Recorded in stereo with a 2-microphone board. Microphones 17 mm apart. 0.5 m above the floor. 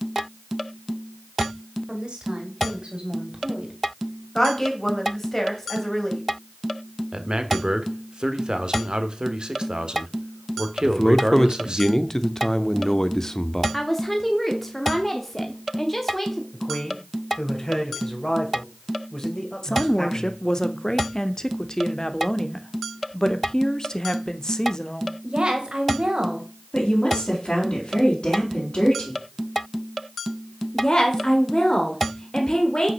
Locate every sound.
1.9 s a woman speaking: 70° right (ahead or behind), 3.5 m; by 4.2 s 45° right (ahead or behind), 2.5 m
4.3 s a woman speaking: 20° left (ahead or behind), 3 m
7.1 s a man speaking: 50° right (ahead or behind), 1.1 m
10.8 s a man speaking: 30° left (ahead or behind), 0.7 m
13.7 s a woman speaking: 15° left (ahead or behind), 1.3 m
16.5 s a man speaking: 40° left (ahead or behind), 2.5 m
19.6 s a woman speaking: 40° left (ahead or behind), 0.9 m
25.2 s a woman speaking: 65° right (ahead or behind), 2.5 m
26.7 s a woman speaking: 70° left (ahead or behind), 4 m
30.7 s a woman speaking: 50° left (ahead or behind), 1.7 m